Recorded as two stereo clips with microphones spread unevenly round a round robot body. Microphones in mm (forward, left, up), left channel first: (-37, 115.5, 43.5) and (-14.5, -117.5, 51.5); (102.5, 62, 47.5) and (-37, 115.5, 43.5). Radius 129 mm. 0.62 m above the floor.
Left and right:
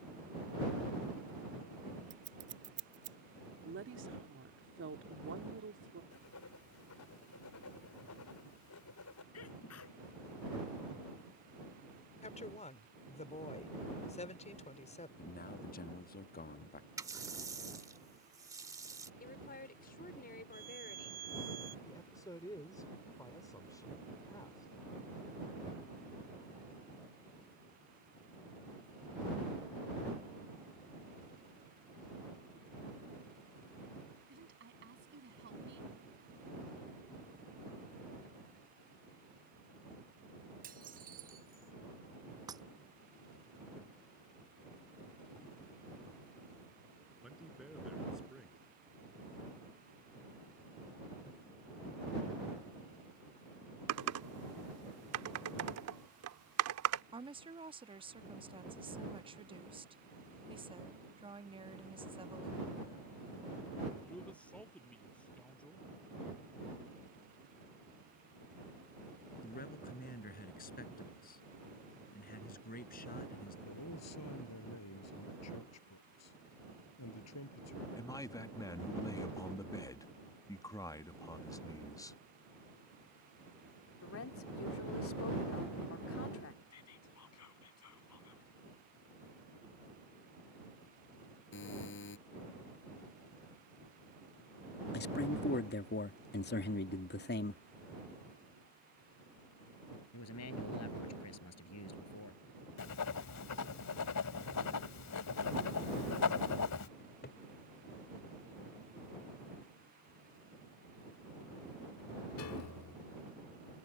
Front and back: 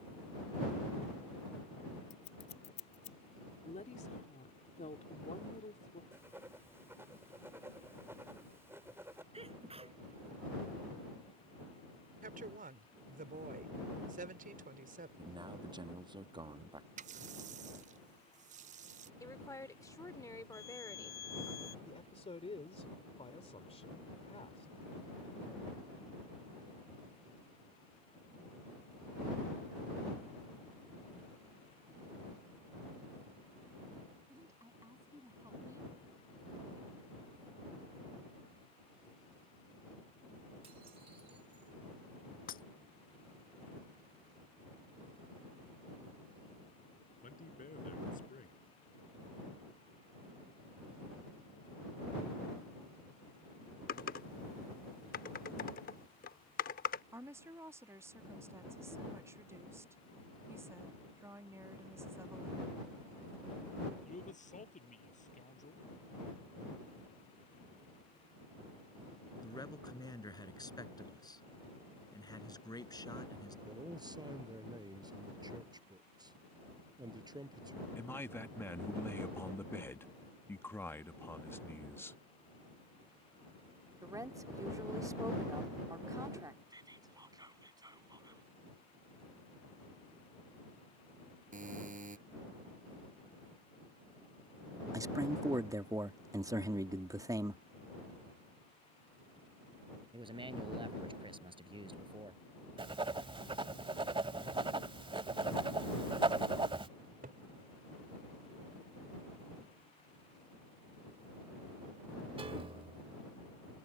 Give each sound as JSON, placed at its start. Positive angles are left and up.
{"t": 2.1, "sound": "scissors", "azimuth_deg": -60}
{"t": 3.6, "sound": "a woman speaking", "azimuth_deg": -60}
{"t": 6.1, "sound": "writing", "azimuth_deg": 85}
{"t": 9.3, "sound": "a sneeze", "azimuth_deg": 110}
{"t": 12.2, "sound": "a woman speaking", "azimuth_deg": 155}
{"t": 15.2, "sound": "a man speaking", "azimuth_deg": 115}
{"t": 17.0, "sound": "a running tap", "azimuth_deg": -160}
{"t": 19.2, "sound": "a woman speaking", "azimuth_deg": 45}
{"t": 20.5, "sound": "a violin", "azimuth_deg": -30}
{"t": 21.9, "sound": "a man speaking", "azimuth_deg": 20}
{"t": 34.3, "sound": "a woman speaking", "azimuth_deg": -125}
{"t": 40.6, "sound": "dishes clattering", "azimuth_deg": -135}
{"t": 42.5, "sound": "breaking glass", "azimuth_deg": -10}
{"t": 47.2, "sound": "a man speaking", "azimuth_deg": 5}
{"t": 53.9, "sound": "typing on a keyboard", "azimuth_deg": -60}
{"t": 57.1, "sound": "a woman speaking", "azimuth_deg": -140}
{"t": 64.0, "sound": "a man speaking", "azimuth_deg": 10}
{"t": 69.4, "sound": "a man speaking", "azimuth_deg": 40}
{"t": 73.7, "sound": "a man speaking", "azimuth_deg": 100}
{"t": 78.0, "sound": "a man speaking", "azimuth_deg": 40}
{"t": 84.0, "sound": "a woman speaking", "azimuth_deg": 95}
{"t": 86.7, "sound": "whispering", "azimuth_deg": 95}
{"t": 91.5, "sound": "a buzzer", "azimuth_deg": 130}
{"t": 94.9, "sound": "a man speaking", "azimuth_deg": 105}
{"t": 100.1, "sound": "a man speaking", "azimuth_deg": 105}
{"t": 102.8, "sound": "writing", "azimuth_deg": 105}
{"t": 107.0, "sound": "a cupboard door", "azimuth_deg": 140}
{"t": 112.4, "sound": "a piano", "azimuth_deg": 105}